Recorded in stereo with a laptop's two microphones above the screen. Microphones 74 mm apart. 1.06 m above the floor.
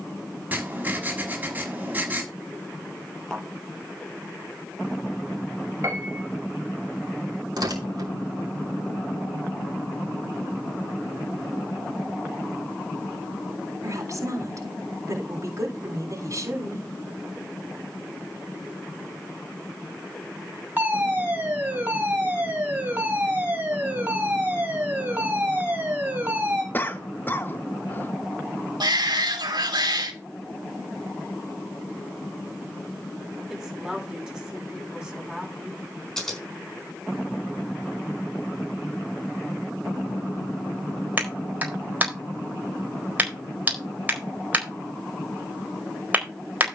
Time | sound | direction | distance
0.5 | writing | 20° right (ahead or behind) | 5.5 m
3.3 | a thud | 5° left (ahead or behind) | 5.5 m
5.8 | a piano | 45° right (ahead or behind) | 4.5 m
7.6 | tearing paper | 70° right (ahead or behind) | 3 m
13.8 | a woman speaking | 50° right (ahead or behind) | 3.5 m
20.8 | a fire alarm | 25° right (ahead or behind) | 3 m
26.7 | a cough | 30° left (ahead or behind) | 1.1 m
28.8 | a shout | 85° right | 3 m
33.5 | a woman speaking | 5° right (ahead or behind) | 8 m
36.2 | scissors | 5° left (ahead or behind) | 4.5 m
41.2 | a clap | 25° right (ahead or behind) | 4 m